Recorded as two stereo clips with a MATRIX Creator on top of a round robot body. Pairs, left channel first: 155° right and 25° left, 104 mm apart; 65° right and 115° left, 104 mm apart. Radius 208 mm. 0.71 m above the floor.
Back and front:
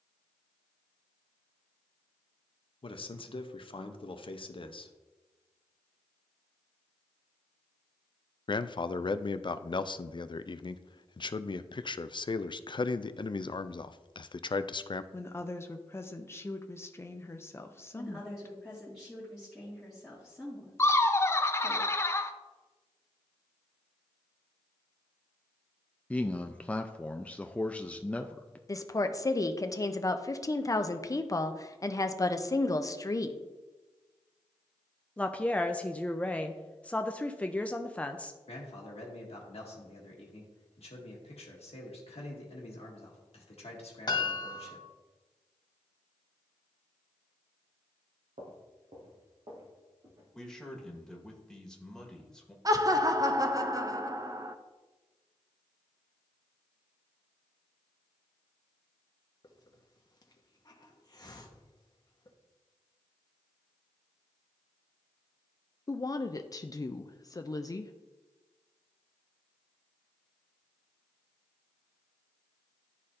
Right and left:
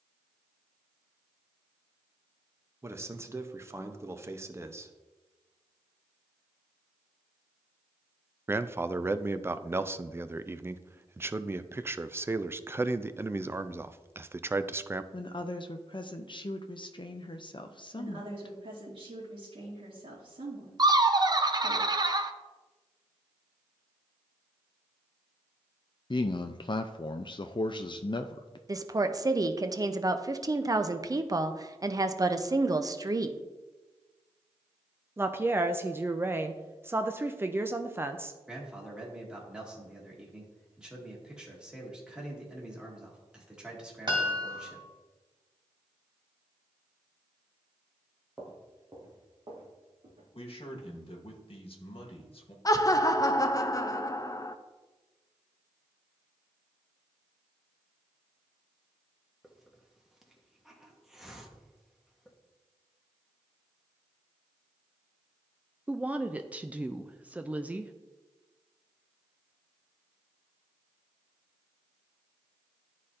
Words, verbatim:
What a sensitive, refined little face it is. Grandfather read me about Nelson the other evening and showed me a picture of sailors cutting the enemy's arms off as they tried to scramble. When others were present, she would restrain herself somewhat. When others were present, she would restrain herself somewhat. Being on platforms, the horses never. This port city contains about fifteen thousand people and has but a single street. Lapierre, as he drew rein, saw the three figures on the fence. Grandfather read me about Nelson the other evening and showed me a picture of sailors cutting the enemy's arms off as they tried to scramble on board ship. We assured him that with these muddies... Who wanted it to do, said Lizzie.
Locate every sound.
2.8 s a man speaking: 175° left, 0.8 m
8.5 s a man speaking: 175° left, 0.5 m
15.1 s a woman speaking: 95° right, 0.7 m
17.9 s a woman speaking: 115° left, 2 m
20.8 s laughter: 145° left, 0.9 m
26.1 s a man speaking: 85° right, 0.5 m
28.7 s a woman speaking: 155° left, 0.7 m
35.2 s a woman speaking: 140° left, 0.7 m
38.5 s a man speaking: 165° right, 1.8 m
44.1 s a chime: 155° left, 2 m
48.4 s footsteps: 30° left, 1.8 m; by 50.2 s 80° left, 2.5 m
50.3 s a man speaking: 75° right, 1.5 m
52.6 s laughter: 25° right, 0.6 m
59.4 s a hiss: 165° right, 1.2 m
65.9 s a woman speaking: straight behind, 0.6 m